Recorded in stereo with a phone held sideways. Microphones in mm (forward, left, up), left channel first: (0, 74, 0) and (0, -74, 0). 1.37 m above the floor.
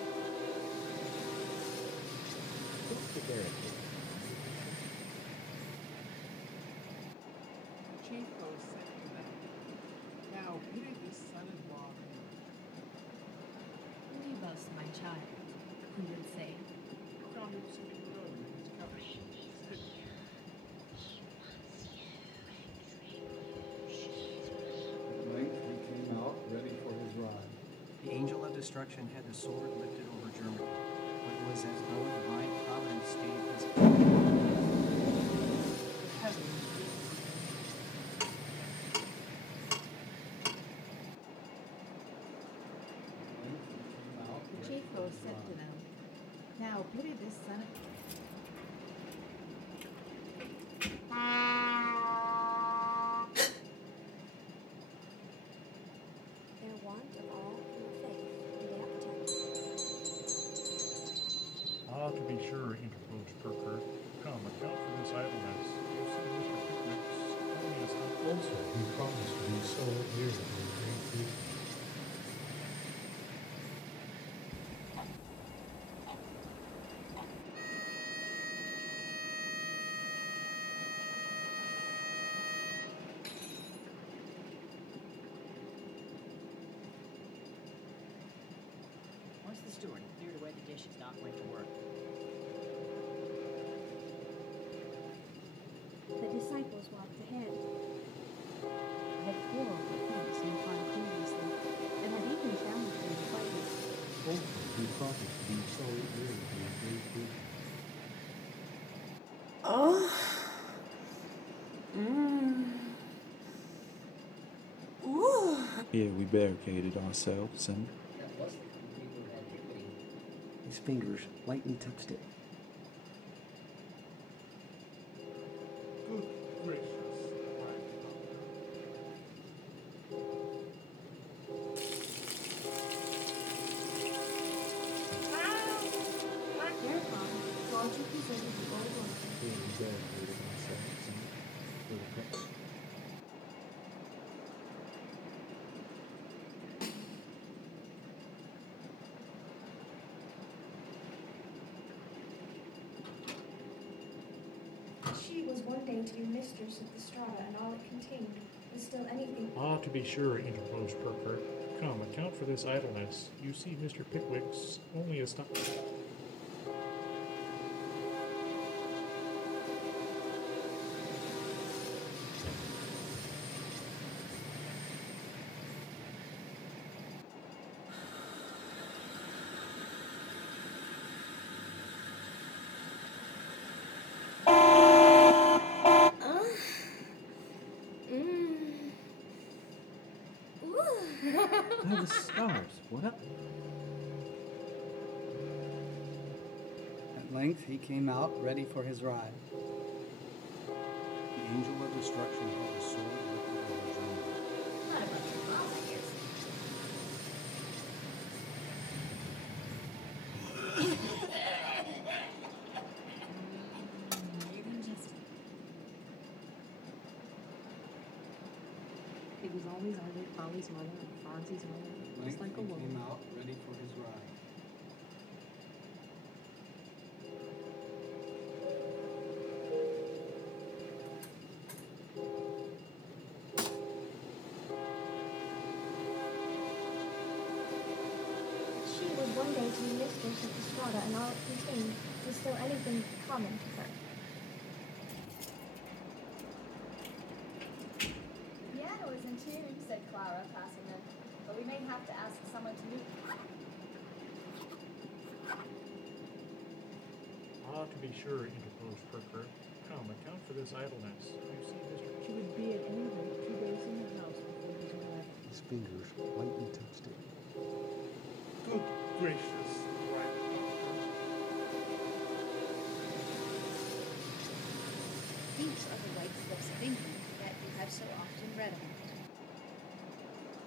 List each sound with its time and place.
2.9 s a man speaking: 65° left (ahead or behind), 1.1 m
7.9 s a woman speaking: 65° right (ahead or behind), 2 m
14.1 s a woman speaking: 85° right, 3 m
17.2 s a man speaking: 30° right (ahead or behind), 6 m
18.8 s whispering: 85° right, 2.5 m
25.1 s a man speaking: 75° left (ahead or behind), 2 m
28.0 s a man speaking: 5° left (ahead or behind), 1.4 m
33.8 s a door slam: 65° left (ahead or behind), 1.7 m
36.0 s a woman speaking: centre (ahead or behind), 3.5 m
38.2 s ticking: 15° right (ahead or behind), 4.5 m
43.1 s a man speaking: 30° left (ahead or behind), 8 m
44.5 s a woman speaking: 80° left, 1.0 m
47.8 s keys jangling: 10° right (ahead or behind), 1.2 m
51.1 s a trumpet: 25° left (ahead or behind), 2 m
53.4 s a gasp: 65° left (ahead or behind), 1.8 m
56.6 s a woman speaking: 50° right (ahead or behind), 1.7 m
59.3 s a bell: 5° left (ahead or behind), 8 m
61.9 s a man speaking: 10° right (ahead or behind), 1.9 m
68.2 s a man speaking: 5° right (ahead or behind), 8 m
74.5 s ticking: 35° left (ahead or behind), 1.5 m
77.5 s a violin: 65° right (ahead or behind), 0.8 m
83.2 s cutlery clinking: 70° left (ahead or behind), 9.5 m
89.4 s a man speaking: 5° right (ahead or behind), 1.4 m
96.2 s a woman speaking: 60° right (ahead or behind), 1.5 m
99.2 s a woman speaking: 20° right (ahead or behind), 0.8 m
104.2 s a man speaking: 30° right (ahead or behind), 1.8 m
109.6 s laughter: 20° right (ahead or behind), 0.9 m
115.9 s a man speaking: 50° left (ahead or behind), 0.6 m
118.2 s a man speaking: 55° left (ahead or behind), 7 m
120.7 s a man speaking: 15° right (ahead or behind), 0.9 m
126.0 s a man speaking: 35° left (ahead or behind), 4 m
131.8 s frying: 15° right (ahead or behind), 0.9 m
135.2 s a cat meowing: 10° right (ahead or behind), 2.5 m
136.8 s a woman speaking: 25° left (ahead or behind), 6.5 m
139.4 s a man speaking: 80° right, 1.5 m
142.3 s a cowbell: 5° left (ahead or behind), 1.2 m
146.8 s a snare drum: 65° left (ahead or behind), 0.6 m
153.0 s a microwave: 30° left (ahead or behind), 8 m
155.0 s a woman speaking: 70° left (ahead or behind), 5 m
159.6 s a man speaking: 60° left (ahead or behind), 1.3 m
165.5 s a gunshot: 60° left (ahead or behind), 6 m
172.4 s footsteps: 5° right (ahead or behind), 7 m; by 176.2 s 15° left (ahead or behind), 3.5 m
177.9 s crushing: 35° right (ahead or behind), 7.5 m
184.5 s a buzzer: 40° left (ahead or behind), 0.5 m
186.2 s laughter: 85° left, 0.7 m
191.8 s a man speaking: 70° left (ahead or behind), 0.7 m
193.2 s a phone buzzing: 80° right, 2 m
197.2 s a man speaking: 55° right (ahead or behind), 0.8 m
201.4 s a man speaking: 40° left (ahead or behind), 0.8 m
204.8 s a woman speaking: 70° left (ahead or behind), 6 m
208.8 s a cough: 40° right (ahead or behind), 3.5 m
214.1 s crumpling: 25° right (ahead or behind), 2.5 m
219.4 s a woman speaking: 5° left (ahead or behind), 1.2 m
222.0 s a man speaking: 40° right (ahead or behind), 5.5 m
228.6 s a chime: 85° right, 2.5 m
233.6 s a gunshot: 25° right (ahead or behind), 1.2 m
238.8 s a woman speaking: 5° right (ahead or behind), 1.9 m
245.1 s keys jangling: 70° left (ahead or behind), 1.9 m
248.6 s a woman speaking: 25° left (ahead or behind), 3 m
253.1 s a zipper: 35° left (ahead or behind), 1.0 m
257.6 s a man speaking: 10° right (ahead or behind), 1.7 m
262.2 s a woman speaking: 70° right (ahead or behind), 0.5 m
265.5 s a man speaking: 20° right (ahead or behind), 0.5 m
268.6 s a man speaking: 80° left, 1.3 m
275.6 s a woman speaking: 65° left (ahead or behind), 0.8 m